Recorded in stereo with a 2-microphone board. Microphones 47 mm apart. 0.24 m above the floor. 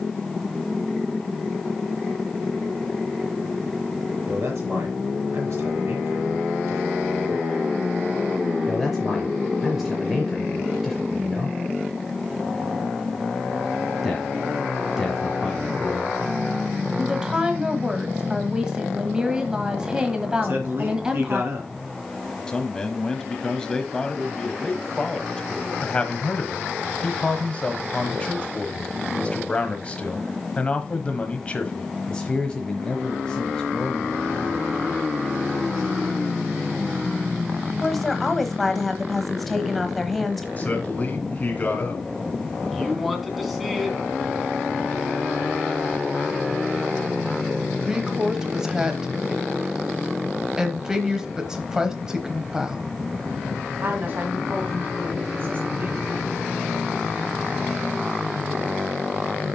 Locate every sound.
4.3 s a man speaking: 65° right (ahead or behind), 5 m
8.7 s a man speaking: 5° right (ahead or behind), 4 m
14.0 s a man speaking: 10° right (ahead or behind), 2.5 m
17.0 s a woman speaking: 15° right (ahead or behind), 1.5 m
20.4 s a man speaking: 50° right (ahead or behind), 3 m
22.5 s a man speaking: 10° left (ahead or behind), 1.2 m
25.8 s a man speaking: 25° left (ahead or behind), 1.3 m
32.1 s a man speaking: 15° left (ahead or behind), 1.0 m
37.8 s a woman speaking: centre (ahead or behind), 1.1 m
40.6 s a man speaking: 30° left (ahead or behind), 2.5 m
42.7 s a man speaking: 5° right (ahead or behind), 2 m
47.9 s a woman speaking: 15° right (ahead or behind), 1.0 m
53.8 s a woman speaking: 45° right (ahead or behind), 2 m